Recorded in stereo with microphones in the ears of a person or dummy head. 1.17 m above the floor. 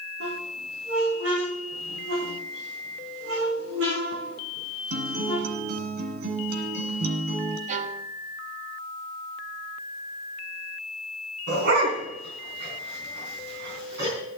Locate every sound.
0.2 s a squeak: 80° right, 5.5 m
4.9 s a guitar: 50° right (ahead or behind), 1.9 m
7.7 s a violin: 35° right (ahead or behind), 0.8 m
11.5 s a dog barking: 65° right (ahead or behind), 4.5 m